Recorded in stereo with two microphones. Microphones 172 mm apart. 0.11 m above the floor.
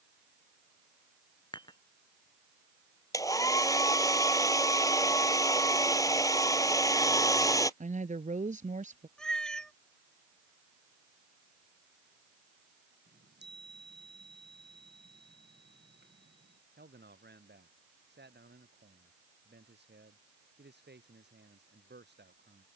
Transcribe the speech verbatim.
I neither rose nor spoke. Elganov ran back, sat down in a corner, bent his head, hid his face in his hands, and burst out crying.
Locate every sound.
1.5 s dishes clattering: 25° left (ahead or behind)
3.1 s a hair dryer: 20° left (ahead or behind)
7.8 s a woman speaking: 50° right (ahead or behind)
9.2 s a cat meowing: 5° left (ahead or behind)
13.1 s a chime: 85° right
16.8 s a man speaking: 85° right